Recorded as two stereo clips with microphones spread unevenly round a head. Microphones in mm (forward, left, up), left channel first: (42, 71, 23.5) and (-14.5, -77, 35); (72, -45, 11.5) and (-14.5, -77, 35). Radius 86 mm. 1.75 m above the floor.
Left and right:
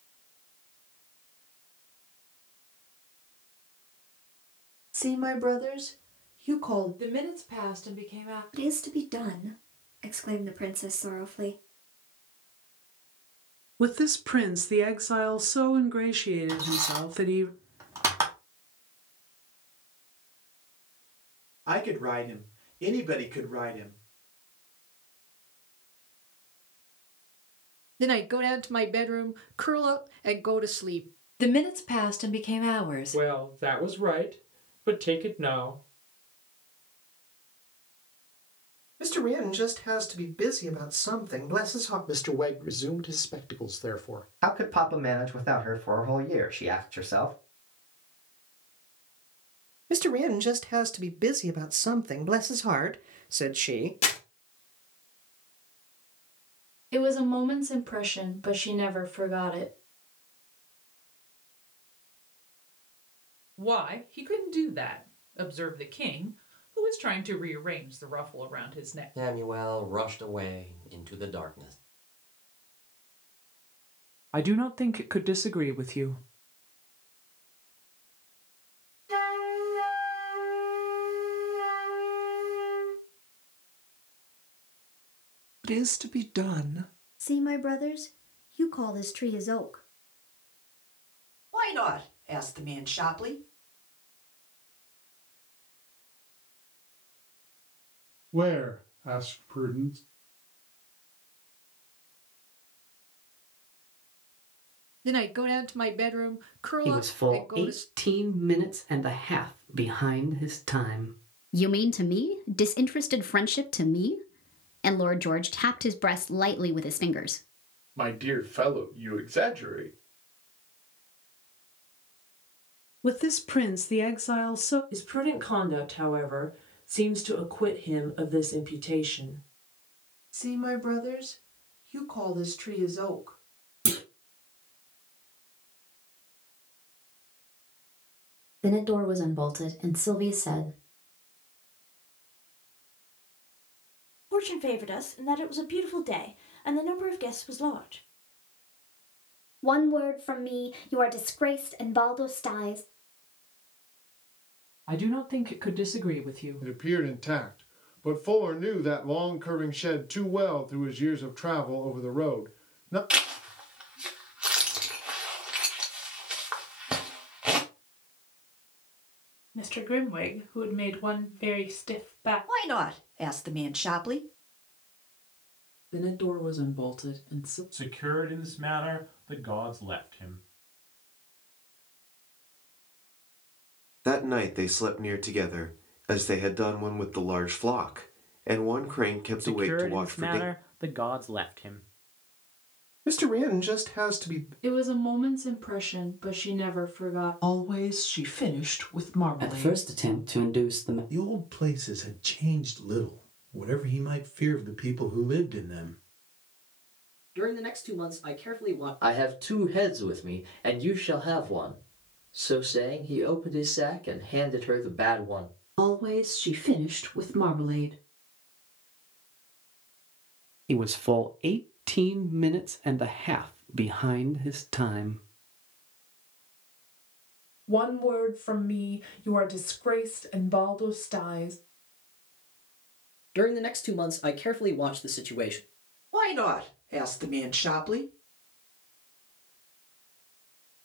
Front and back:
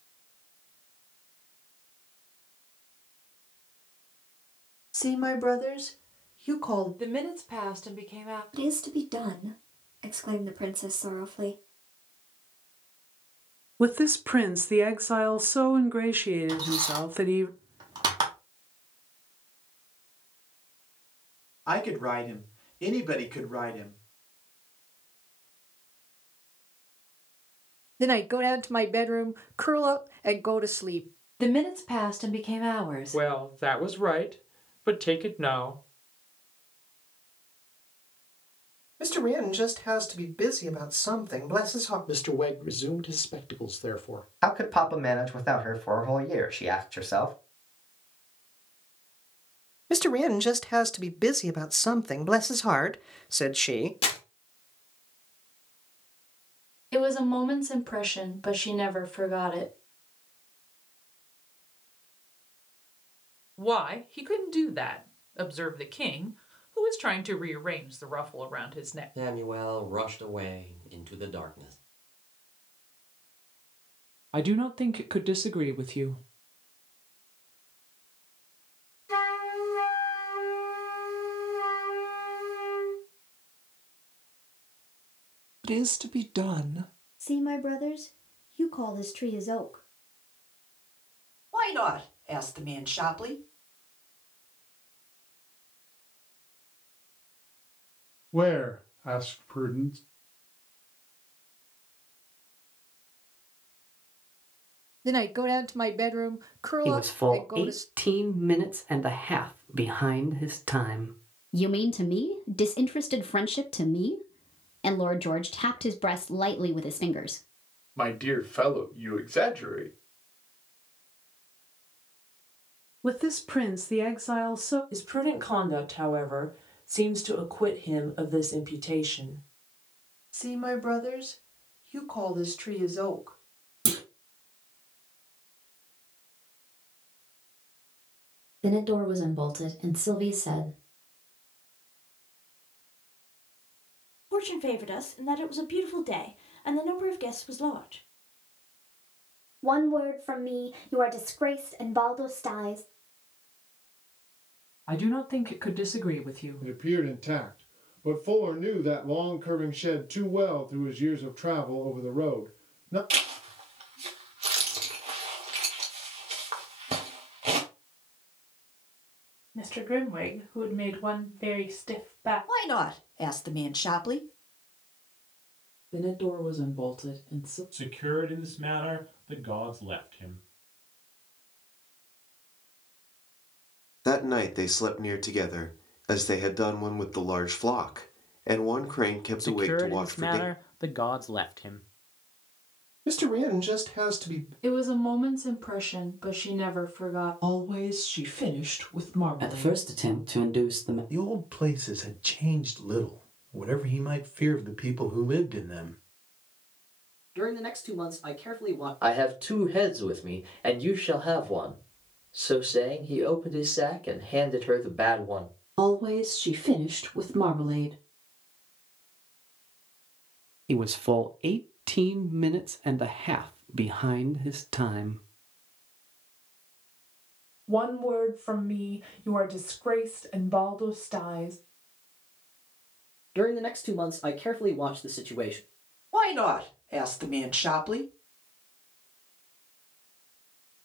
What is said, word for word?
See, my brothers, you called. The minutes passed and became after. What is to be done? Exclaimed the princess sorrowfully. With this prince, the exile so ingratiated himself that he... I could ride him. Anybody could ride him. Then I'd go down to my bedroom, curl up, and go to sleep. The minutes passed and became hours. Well, that was right, but take it now. Mister Wren just has to be busy about something, bless his heart. Mister Wegg resumed his spectacles, therefore. How could Papa manage without her for a whole year, she asked herself. Mister Wren just has to be busy about something, bless his heart, said she. It was a moment's impression, but she never forgot it. Why, he couldn't do that, observed the king, who was trying to rearrange the ruffle around his neck. Samuel rushed away into the darkness. I do not think it could disagree with you. What is to be done? See, my brothers, you call this tree his oak. Why not? Asked the man sharply. Where? Asked Prudence. Then I'd go down to my bedroom, curl up, and go to sleep. He was full eighteen minutes and a half behind his time. You mean to me? Disinterested friendship to me? And Lord George tapped his breast lightly with his fingers. My dear fellow, you exaggerate. With this prince, the exile so... His prudent conduct, however, seems to acquit him of this imputation. See, my brothers, you call this tree his oak. Then a door was unbolted, and Sylvia said, Fortune favoured us in that it was a beautiful day, and the number of guests was large. One word from me, you are disgraced, and Baldos dies. I do not think it could disagree with you. It appeared intact, but Fuller knew that long curving shed too well through his years of travel over the road. No. Mister Grimwig, who had made one very stiff back. Why not? Asked the man sharply. Then a door was unbolted, and so secured in this manner, the gods left him. That night they slept near together, as they had done when with the large flock, and one crane kept secured awake to watch for manner, the gods left him. Mister Wren just has to be... It was a moment's impression, but she never forgot. Always she finished with marveling. At the first attempt to induce the... The old places had changed little, whatever he might fear of the people who lived in them. During the next two months, I carefully watched... I have two heads with me, and you shall have one. So saying, he opened his sack and handed her the bad one. Always she finished with marmalade. He was full eighteen minutes and a half behind his time. One word from me, you are disgraced, and Baldos dies. During the next two months, I carefully watched the situation. Why not? Asked the man sharply.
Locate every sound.
4.9 s a woman speaking: 35° right, 1.5 m; by 6.9 s 70° right, 2.5 m
7.0 s a woman speaking: 80° right, 1.2 m
8.5 s a woman speaking: 145° right, 1.1 m
13.8 s a woman speaking: 95° right, 0.8 m
16.5 s a squeak: straight behind, 0.9 m
21.7 s a man speaking: 60° right, 3 m
28.0 s a woman speaking: 95° right, 0.7 m
31.4 s a woman speaking: 115° left, 0.8 m
33.1 s a woman speaking: 65° right, 1.4 m
39.0 s a man speaking: 90° right, 3.5 m
42.1 s a man speaking: straight ahead, 0.9 m
44.4 s a man speaking: 65° right, 2 m
49.9 s a man speaking: 65° right, 0.7 m
54.0 s crumpling: 35° left, 1.2 m
56.9 s a woman speaking: 65° right, 3 m
63.6 s a woman speaking: 75° right, 1.5 m
69.2 s a man speaking: 175° right, 1.5 m
74.3 s a woman speaking: 175° left, 0.6 m
79.1 s a flute: 45° right, 2 m
85.6 s a woman speaking: 145° right, 0.6 m
87.2 s a woman speaking: 60° left, 0.8 m
91.5 s a woman speaking: 85° right, 3.5 m
98.3 s a man speaking: 70° right, 0.8 m
105.0 s a woman speaking: 110° right, 0.7 m
106.8 s a man speaking: 95° right, 1.3 m
111.5 s a woman speaking: 60° left, 0.5 m
118.0 s a man speaking: 65° right, 2.5 m
123.0 s a woman speaking: 120° left, 0.7 m
124.9 s a woman speaking: 105° right, 2.5 m
130.3 s a woman speaking: 85° right, 3 m
133.8 s a clunk: 155° right, 1.9 m
138.6 s a woman speaking: 175° left, 1.6 m
144.3 s a woman speaking: 20° left, 1.1 m
149.6 s a woman speaking: 135° left, 1.0 m
154.9 s a woman speaking: 45° right, 3 m
156.6 s a man speaking: 160° left, 1.2 m
163.1 s a zipper: 165° left, 1.0 m
169.6 s a woman speaking: 130° left, 1.9 m
172.5 s a woman speaking: 30° right, 0.9 m
175.9 s a woman speaking: 80° left, 1.1 m
177.7 s a man speaking: straight behind, 2 m
184.1 s a man speaking: 35° right, 1.1 m
189.4 s a man speaking: 40° right, 0.6 m
193.1 s a man speaking: 170° left, 1.0 m
194.6 s a woman speaking: 90° right, 3 m
197.4 s a woman speaking: 155° left, 2.0 m
199.4 s a man speaking: 170° right, 1.2 m
201.1 s a man speaking: 85° right, 1.8 m
207.3 s a man speaking: 90° right, 3 m
209.0 s a man speaking: 85° right, 2.5 m
215.8 s a woman speaking: 130° right, 0.9 m
220.7 s a man speaking: 165° right, 0.5 m
227.7 s a woman speaking: 115° left, 1.8 m
233.3 s a man speaking: 110° left, 0.9 m
236.1 s a woman speaking: 85° right, 3 m